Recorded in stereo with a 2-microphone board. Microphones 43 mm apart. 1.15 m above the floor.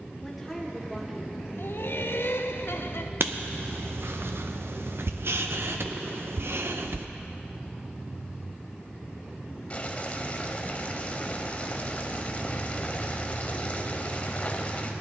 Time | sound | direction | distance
0.2 | a woman speaking | 5° right (ahead or behind) | 3 m
1.6 | laughter | 60° left (ahead or behind) | 0.8 m
3.2 | writing | 65° right (ahead or behind) | 0.6 m
9.7 | boiling | 35° left (ahead or behind) | 1.0 m